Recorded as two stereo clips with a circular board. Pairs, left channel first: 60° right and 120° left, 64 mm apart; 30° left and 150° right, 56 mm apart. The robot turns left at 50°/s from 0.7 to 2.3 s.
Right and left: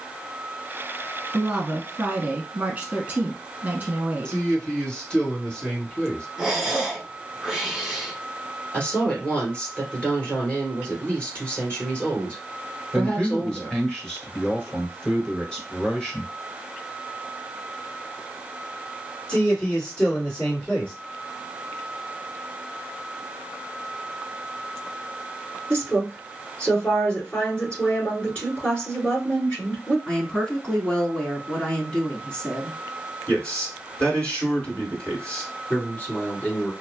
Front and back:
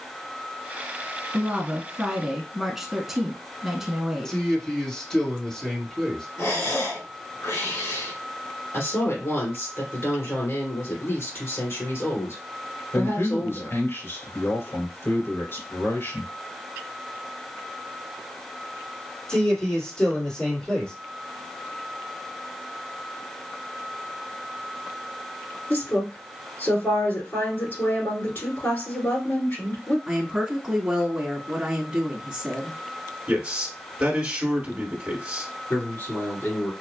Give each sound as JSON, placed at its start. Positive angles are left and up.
{"t": 1.3, "sound": "a woman speaking", "azimuth_deg": -175, "distance_m": 1.2}
{"t": 4.2, "sound": "a man speaking", "azimuth_deg": -30, "distance_m": 1.5}
{"t": 6.4, "sound": "breathing", "azimuth_deg": 35, "distance_m": 2.5}
{"t": 8.7, "sound": "a woman speaking", "azimuth_deg": 10, "distance_m": 2.0}
{"t": 12.9, "sound": "a man speaking", "azimuth_deg": 15, "distance_m": 2.5}
{"t": 19.3, "sound": "a man speaking", "azimuth_deg": -15, "distance_m": 1.7}
{"t": 25.7, "sound": "a woman speaking", "azimuth_deg": 5, "distance_m": 2.0}
{"t": 30.1, "sound": "a woman speaking", "azimuth_deg": -110, "distance_m": 1.1}
{"t": 33.3, "sound": "a man speaking", "azimuth_deg": -110, "distance_m": 1.6}
{"t": 35.7, "sound": "a man speaking", "azimuth_deg": -5, "distance_m": 2.5}